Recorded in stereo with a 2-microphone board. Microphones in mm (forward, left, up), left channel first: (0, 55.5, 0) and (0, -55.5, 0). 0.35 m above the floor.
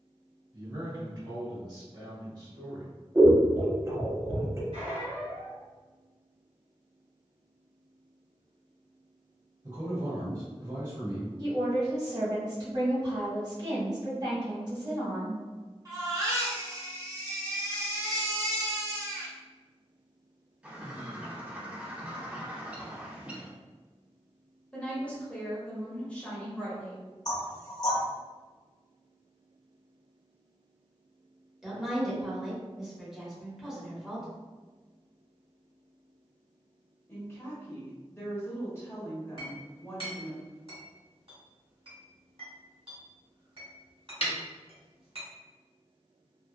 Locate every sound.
0.5 s a man speaking: 40° right (ahead or behind), 1.3 m
3.1 s scissors: 25° right (ahead or behind), 0.5 m
4.7 s a squeak: 75° right (ahead or behind), 1.3 m
9.6 s a man speaking: 35° right (ahead or behind), 1.7 m
11.4 s a woman speaking: 40° right (ahead or behind), 1.6 m
15.8 s a baby crying: 35° right (ahead or behind), 1.1 m
20.6 s a bird: 15° right (ahead or behind), 0.7 m
24.7 s a woman speaking: 10° left (ahead or behind), 0.9 m
27.2 s knocking: 35° left (ahead or behind), 1.1 m
31.6 s a woman speaking: 5° right (ahead or behind), 0.9 m
37.1 s a woman speaking: 25° left (ahead or behind), 1.0 m
39.4 s a clink: 60° right (ahead or behind), 1.4 m
44.2 s a snare drum: 60° left (ahead or behind), 0.6 m